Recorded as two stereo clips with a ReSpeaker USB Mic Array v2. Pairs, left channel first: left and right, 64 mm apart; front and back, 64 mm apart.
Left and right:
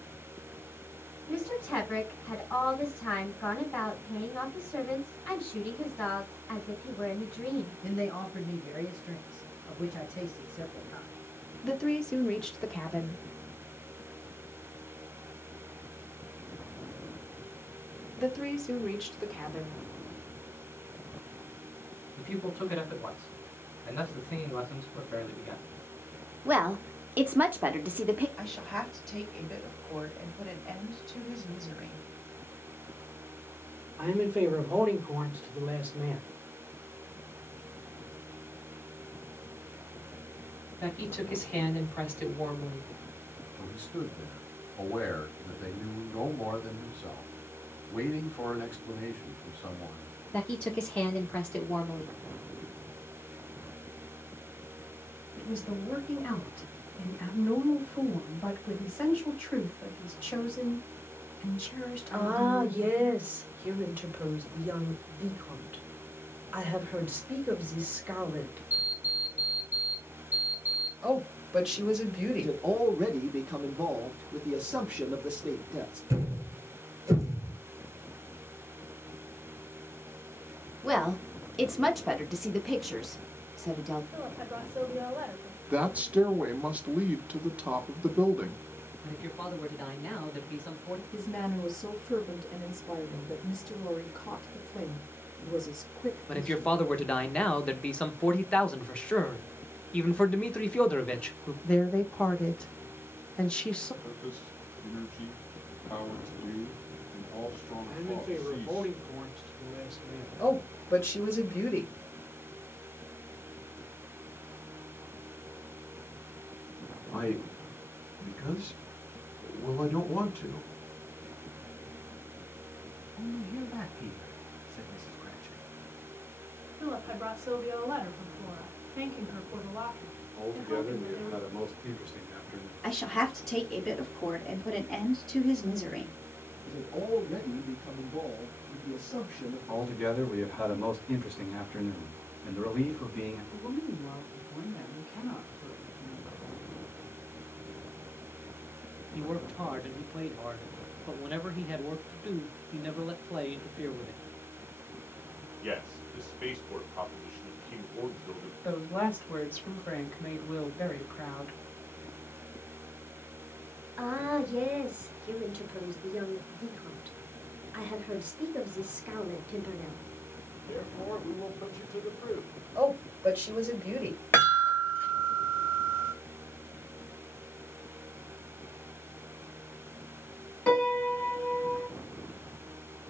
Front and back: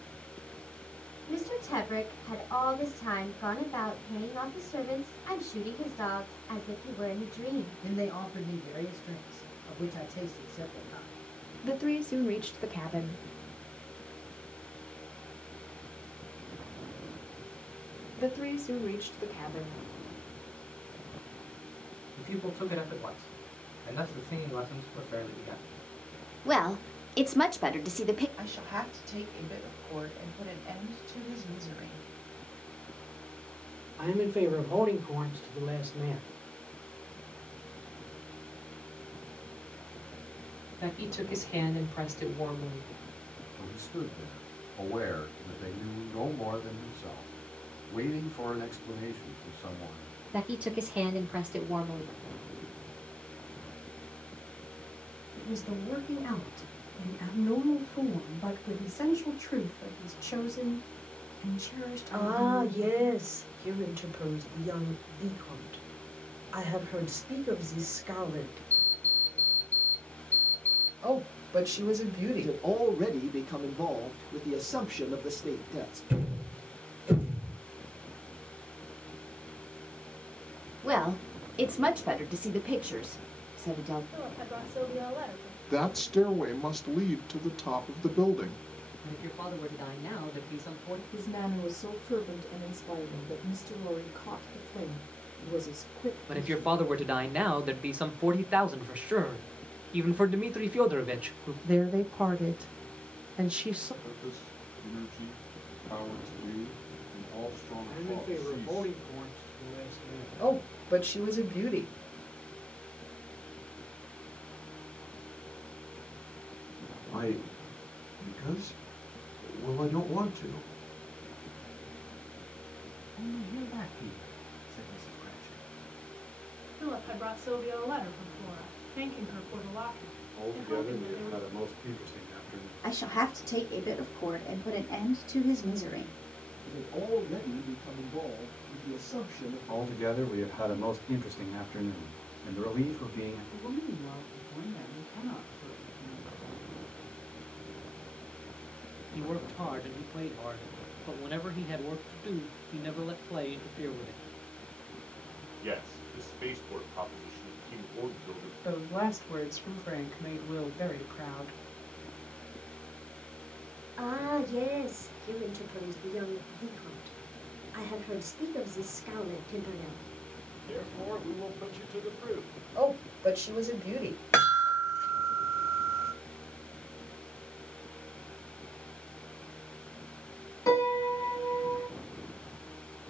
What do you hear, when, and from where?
1.3 s a woman speaking: 30° left, 3.5 m
7.8 s a man speaking: 30° left, 3.5 m
11.6 s a woman speaking: 40° left, 0.7 m
18.2 s a woman speaking: 10° left, 1.5 m
22.2 s a man speaking: 40° left, 3 m
26.4 s a woman speaking: 80° right, 0.8 m
28.4 s a woman speaking: straight behind, 2 m
34.0 s a man speaking: 135° right, 1.3 m
40.8 s a woman speaking: 35° left, 3 m
43.6 s a man speaking: 35° left, 2.5 m
50.3 s a woman speaking: 135° left, 1.0 m
55.4 s a woman speaking: 30° left, 3.5 m
62.1 s a woman speaking: 145° right, 1.6 m
68.7 s an alarm clock: 145° right, 1.0 m
71.0 s a woman speaking: 170° right, 1.7 m
72.4 s a man speaking: 105° right, 0.8 m
76.1 s a thud: 115° right, 1.0 m
80.8 s a woman speaking: 175° right, 0.8 m
84.1 s a woman speaking: 140° right, 1.6 m
85.7 s a woman speaking: 80° right, 0.7 m
89.0 s a man speaking: 25° left, 3 m
91.1 s a woman speaking: 10° left, 3.5 m
96.3 s a man speaking: 140° left, 0.7 m
101.6 s a woman speaking: 140° left, 0.7 m
104.0 s a man speaking: 30° left, 3 m
107.9 s a man speaking: 10° right, 1.2 m
110.4 s a woman speaking: 55° left, 2.5 m
117.1 s a man speaking: 35° left, 3.5 m
123.2 s a man speaking: 20° left, 3 m
126.8 s a woman speaking: 130° right, 1.9 m
130.4 s a man speaking: 155° right, 1.9 m
132.8 s a woman speaking: 10° left, 3.5 m
136.7 s a man speaking: 30° left, 2 m
139.7 s a man speaking: 20° left, 3.5 m
143.5 s a woman speaking: 20° left, 1.9 m
149.1 s a man speaking: 60° right, 0.7 m
155.6 s a man speaking: 155° right, 1.8 m
158.6 s a woman speaking: 35° left, 2 m
164.0 s a woman speaking: 150° right, 1.3 m
170.7 s a man speaking: 105° left, 1.1 m
172.8 s a woman speaking: 145° right, 1.9 m
174.3 s a chime: 40° left, 2 m
180.7 s a piano: 20° left, 1.2 m